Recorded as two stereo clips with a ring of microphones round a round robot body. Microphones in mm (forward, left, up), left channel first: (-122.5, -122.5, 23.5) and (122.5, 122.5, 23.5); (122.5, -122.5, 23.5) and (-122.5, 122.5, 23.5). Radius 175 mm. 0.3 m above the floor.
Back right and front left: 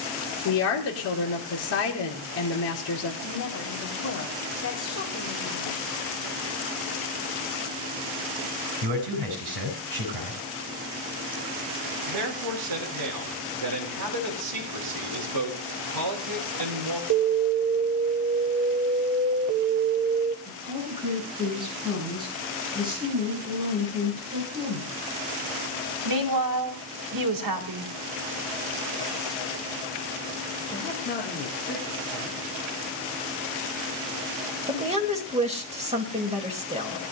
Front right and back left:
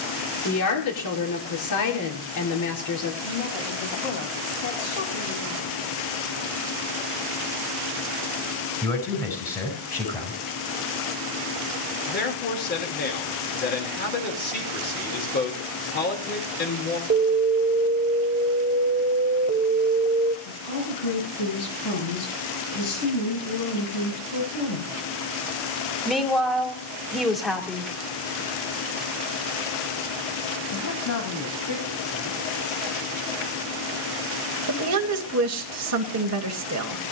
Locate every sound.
0.5 s a woman speaking: 85° right, 5 m
3.2 s a woman speaking: 90° right, 2.5 m
8.8 s a man speaking: 30° left, 5 m
12.1 s a man speaking: 15° left, 4.5 m
17.1 s an alarm: 90° left, 1.2 m
20.4 s a woman speaking: 30° right, 8 m
26.1 s a woman speaking: 45° left, 2.5 m
30.7 s a man speaking: 75° right, 3.5 m
34.7 s a woman speaking: 110° left, 1.8 m